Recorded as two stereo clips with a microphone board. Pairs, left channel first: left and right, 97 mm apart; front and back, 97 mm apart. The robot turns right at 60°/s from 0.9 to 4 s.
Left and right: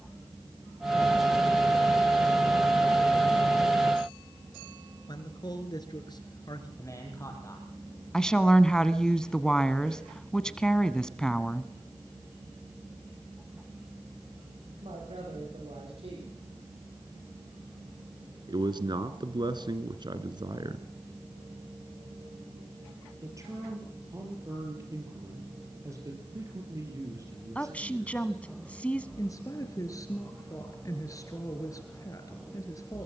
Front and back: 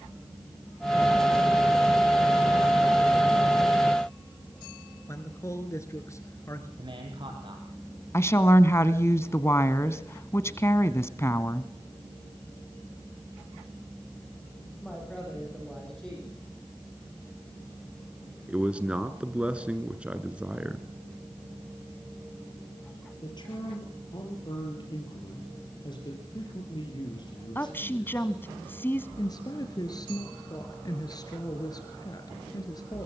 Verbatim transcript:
When the coal districts are command contact. I shall learn how to use the wires which carry this power. My brother is the wise chief. It was not the blessing which I desired. The term unearned influence has been frequently used. Up she jumped, seized. In spite of his smart talk and his straw-whisk hat and his fall.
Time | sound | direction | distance
5.1 | a man speaking | 55° left | 2 m
6.8 | a man speaking | 150° left | 7 m
8.1 | a woman speaking | 15° left | 1.1 m
14.8 | a woman speaking | 85° right | 9 m
18.5 | a man speaking | 105° right | 1.7 m
23.2 | a man speaking | 35° right | 4 m
27.6 | a woman speaking | 30° left | 1.0 m
29.2 | a woman speaking | 40° left | 2.5 m